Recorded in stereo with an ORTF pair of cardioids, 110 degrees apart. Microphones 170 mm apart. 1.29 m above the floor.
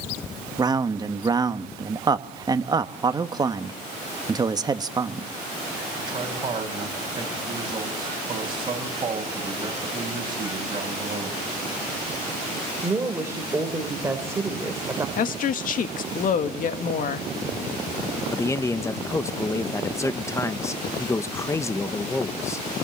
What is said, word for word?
Round and round and up and up Otto climbed until his head spun. Try hard not to take the results of a sudden fall to the directly seated down below. Nor was she overly fastidious about Esther's cheeks glowed yet more. The Indians at the coast believe that at certain times he goes crazy over wolves.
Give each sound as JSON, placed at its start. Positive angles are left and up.
{"t": 0.6, "sound": "a man speaking", "azimuth_deg": -25, "distance_m": 1.7}
{"t": 6.0, "sound": "a man speaking", "azimuth_deg": -25, "distance_m": 8.5}
{"t": 12.8, "sound": "a woman speaking", "azimuth_deg": -15, "distance_m": 4.0}
{"t": 15.2, "sound": "a woman speaking", "azimuth_deg": 55, "distance_m": 2.5}
{"t": 18.3, "sound": "a man speaking", "azimuth_deg": 15, "distance_m": 1.5}